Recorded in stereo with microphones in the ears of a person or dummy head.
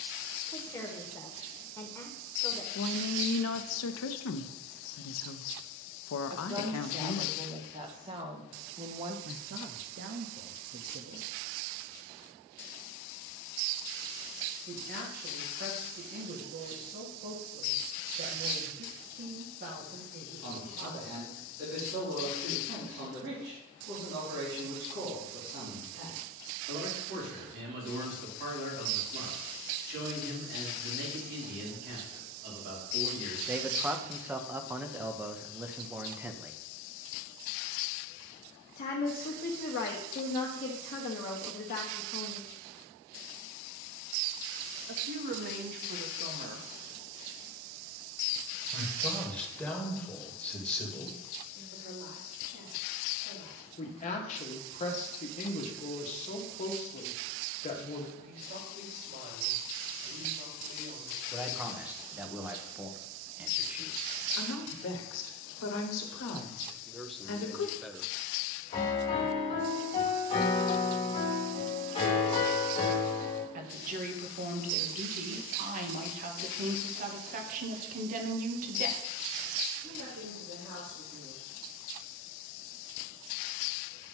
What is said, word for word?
Take care of yourself and act so that... Why name ye not Sir Tristram? Said his host. For I count him. Will make that sound when once I saw his downfall, said Sybil. We actually pressed the English border so closely that more than fifteen thousand acres. On the other hand, the vessel was intent on the beach. Was an operation which called for some attack. A large portion of him adorns the parlor of the club, showing him as the naked Indian captain of about four years. David propped himself up on his elbows and listened more intently. Tad moved swiftly to the right, so as not to get his tug on the rope over the back of the pony. A few remained for the summer. My father's downfall, said Sybil. It was her last chance. Her last. We actually pressed the English boys so closely that more than we softly smiled, we softly on the... What I promised, that will I perform, answered she. I'm not vexed, but I'm surprised. Nursing and a good better. As the jury performed their duty, I might have the painful satisfaction of condemning you to death. Come back into the house with me.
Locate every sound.
0.5 s a woman speaking: 10° left (ahead or behind), 1.0 m
2.8 s a woman speaking: 75° left (ahead or behind), 0.6 m
6.3 s a woman speaking: 35° right (ahead or behind), 1.3 m
9.2 s a man speaking: 40° right (ahead or behind), 0.6 m
14.7 s a woman speaking: 60° right (ahead or behind), 1.7 m
20.4 s a man speaking: 85° right, 3.5 m
26.7 s a man speaking: 60° right (ahead or behind), 3 m
33.5 s a man speaking: 15° right (ahead or behind), 0.6 m
38.8 s a woman speaking: 40° left (ahead or behind), 0.8 m
44.9 s a woman speaking: 55° right (ahead or behind), 1.0 m
48.7 s a man speaking: 10° left (ahead or behind), 1.6 m
51.5 s a woman speaking: 70° right (ahead or behind), 3 m
53.8 s a woman speaking: 40° left (ahead or behind), 1.3 m
58.2 s a man speaking: 50° right (ahead or behind), 3 m
61.3 s a man speaking: 10° right (ahead or behind), 0.9 m
64.4 s a woman speaking: 70° left (ahead or behind), 1.1 m
66.7 s a man speaking: centre (ahead or behind), 0.7 m
68.7 s a piano: 30° left (ahead or behind), 1.8 m
73.5 s a woman speaking: 50° right (ahead or behind), 1.0 m
79.8 s a woman speaking: 55° right (ahead or behind), 2.5 m